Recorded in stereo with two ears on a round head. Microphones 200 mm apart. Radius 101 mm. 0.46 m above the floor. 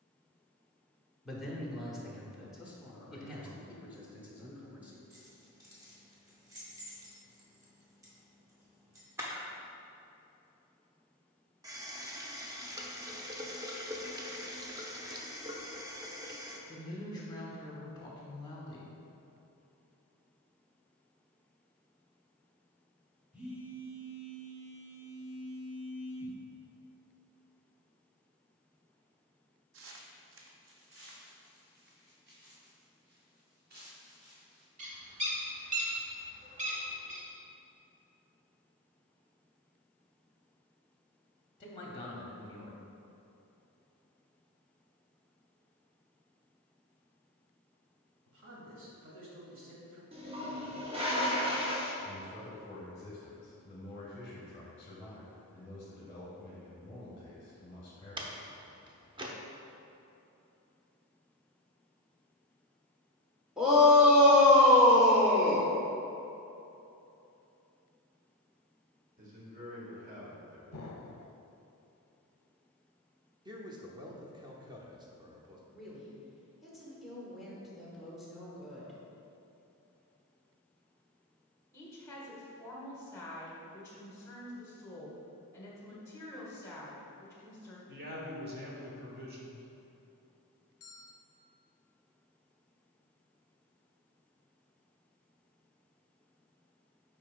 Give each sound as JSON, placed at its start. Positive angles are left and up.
{"t": 1.2, "sound": "a man speaking", "side_deg": 0, "distance_m": 1.0}
{"t": 2.6, "sound": "a man speaking", "side_deg": -5, "distance_m": 1.1}
{"t": 5.1, "sound": "keys jangling", "side_deg": -15, "distance_m": 1.8}
{"t": 9.2, "sound": "a camera shutter", "side_deg": -10, "distance_m": 1.0}
{"t": 11.6, "sound": "a running tap", "side_deg": -15, "distance_m": 0.5}
{"t": 16.7, "sound": "a woman speaking", "side_deg": 20, "distance_m": 1.4}
{"t": 23.3, "sound": "a phone buzzing", "side_deg": -5, "distance_m": 1.4}
{"t": 29.7, "sound": "footsteps", "side_deg": -60, "distance_m": 0.8}
{"t": 34.8, "sound": "a bird", "side_deg": -30, "distance_m": 1.1}
{"t": 41.6, "sound": "a man speaking", "side_deg": 20, "distance_m": 0.9}
{"t": 48.3, "sound": "a man speaking", "side_deg": -60, "distance_m": 2.0}
{"t": 50.1, "sound": "a toilet flushing", "side_deg": -25, "distance_m": 0.9}
{"t": 52.0, "sound": "a man speaking", "side_deg": 25, "distance_m": 1.6}
{"t": 58.2, "sound": "a door slam", "side_deg": -20, "distance_m": 0.6}
{"t": 63.6, "sound": "a shout", "side_deg": -5, "distance_m": 0.8}
{"t": 69.2, "sound": "a man speaking", "side_deg": -35, "distance_m": 1.7}
{"t": 70.7, "sound": "an explosion", "side_deg": 75, "distance_m": 0.5}
{"t": 73.5, "sound": "a man speaking", "side_deg": -20, "distance_m": 0.7}
{"t": 75.7, "sound": "a woman speaking", "side_deg": 0, "distance_m": 1.2}
{"t": 81.7, "sound": "a woman speaking", "side_deg": 10, "distance_m": 1.6}
{"t": 87.9, "sound": "a man speaking", "side_deg": -45, "distance_m": 1.2}
{"t": 90.8, "sound": "a bell", "side_deg": 15, "distance_m": 0.8}